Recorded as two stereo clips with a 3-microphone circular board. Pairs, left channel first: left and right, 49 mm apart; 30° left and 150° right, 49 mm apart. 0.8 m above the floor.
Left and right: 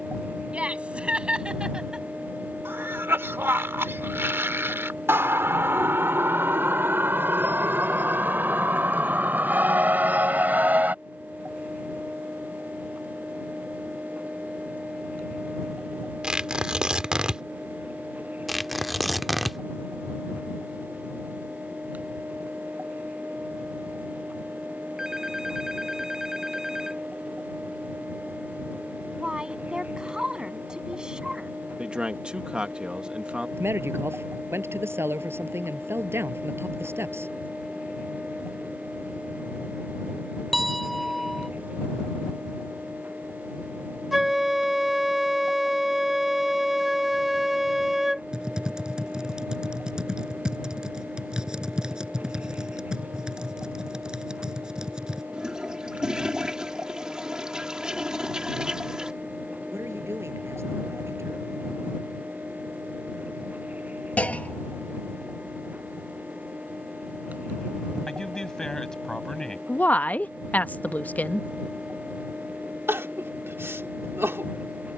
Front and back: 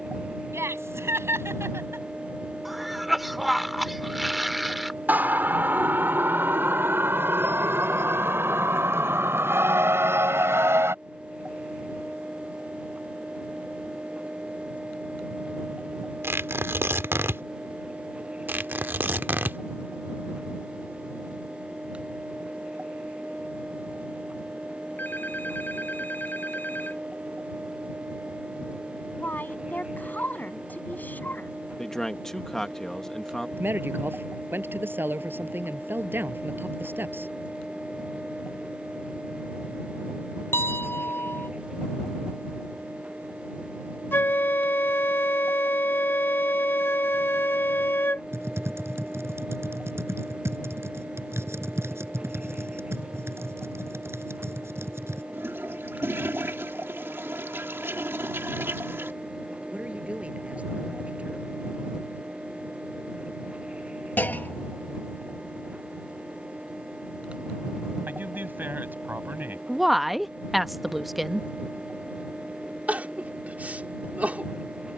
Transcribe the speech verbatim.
Yes. Why, they're colored, to be sure. They drank two cocktails and found... Meredukov went to the cellar for something and fell down from the top of the steps. Its proper name. Why? Asked the Blueskin. Oh.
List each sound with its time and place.
0.5 s laughter: 150° right; by 2.1 s 160° right
2.6 s a cough: 60° right
5.1 s a siren: 105° right; by 10.9 s 140° right
16.2 s tearing paper: 160° right
18.5 s tearing paper: 175° right
25.0 s a phone ringing: 15° right
29.2 s a woman speaking: 15° right
31.8 s a man speaking: 40° right
33.6 s a man speaking: 115° right
40.5 s a piano: straight ahead
44.1 s a flute: 5° right
48.3 s typing on a keyboard: 160° right
55.3 s a toilet flushing: 160° right
59.7 s a woman speaking: 90° right
64.2 s a clunk: 50° left
68.1 s a man speaking: 170° left
69.7 s a woman speaking: 125° left
72.9 s crying: 100° right